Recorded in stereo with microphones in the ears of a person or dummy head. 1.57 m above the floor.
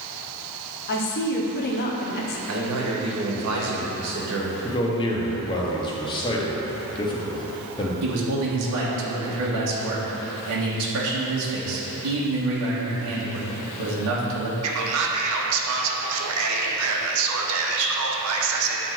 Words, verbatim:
I see you're putting up an excellent... I invited people advising him to sit during. To go near while it's recited, difficult. And he was holding his light to look at her last work, and the expression in his face, even in regard to her handiwork, was enough to look... You will not be held responsible for any impairment, sort of damage caused by excessive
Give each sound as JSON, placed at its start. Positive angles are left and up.
{"t": 0.9, "sound": "a woman speaking", "side_deg": 45, "distance_m": 1.0}
{"t": 2.5, "sound": "a man speaking", "side_deg": -75, "distance_m": 1.7}
{"t": 4.6, "sound": "a man speaking", "side_deg": 25, "distance_m": 1.2}
{"t": 8.0, "sound": "a man speaking", "side_deg": -65, "distance_m": 1.5}
{"t": 14.6, "sound": "a man speaking", "side_deg": -80, "distance_m": 1.2}